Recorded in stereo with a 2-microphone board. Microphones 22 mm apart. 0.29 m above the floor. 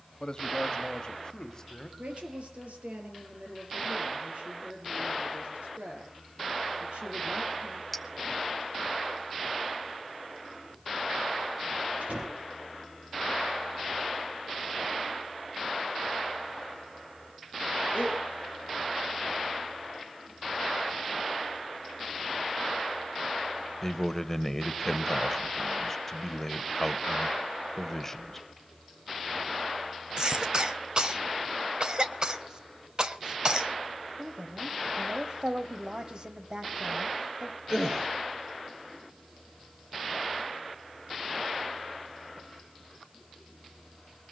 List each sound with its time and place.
0.2 s a man speaking: 40° left (ahead or behind), 1.3 m; by 1.9 s 25° left (ahead or behind), 1.6 m
2.0 s a woman speaking: 70° right (ahead or behind), 6.5 m
7.9 s a clink: 5° left (ahead or behind), 1.0 m
12.0 s a door slam: 70° right (ahead or behind), 9 m
17.9 s a shout: 85° right, 9 m
23.8 s a man speaking: 15° left (ahead or behind), 1.1 m
30.2 s a cough: 35° right (ahead or behind), 1.3 m
34.2 s a woman speaking: 40° right (ahead or behind), 1.5 m
37.7 s a gasp: 25° right (ahead or behind), 5 m